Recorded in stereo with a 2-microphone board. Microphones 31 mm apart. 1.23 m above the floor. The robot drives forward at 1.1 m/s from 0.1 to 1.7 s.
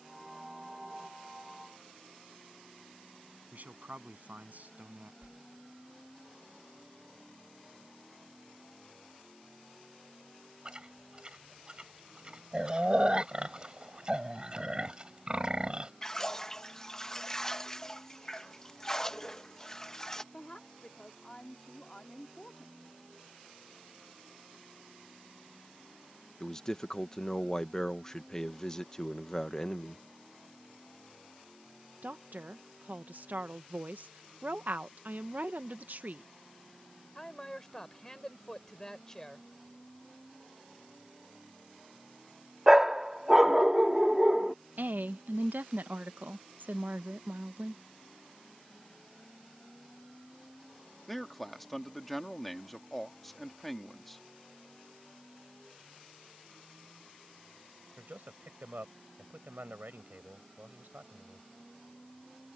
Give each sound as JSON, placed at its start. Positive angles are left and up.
{"t": 3.5, "sound": "a man speaking", "side_deg": -55}
{"t": 5.2, "sound": "a whoosh", "side_deg": -40}
{"t": 10.7, "sound": "chewing", "side_deg": -25}
{"t": 16.0, "sound": "a splash", "side_deg": 20}
{"t": 20.3, "sound": "a woman speaking", "side_deg": 25}
{"t": 26.4, "sound": "a man speaking", "side_deg": 20}
{"t": 32.0, "sound": "a woman speaking", "side_deg": -65}
{"t": 37.1, "sound": "a man speaking", "side_deg": 20}
{"t": 42.7, "sound": "a dog barking", "side_deg": -10}
{"t": 44.8, "sound": "a woman speaking", "side_deg": -70}
{"t": 51.1, "sound": "a man speaking", "side_deg": 5}
{"t": 58.0, "sound": "a man speaking", "side_deg": -75}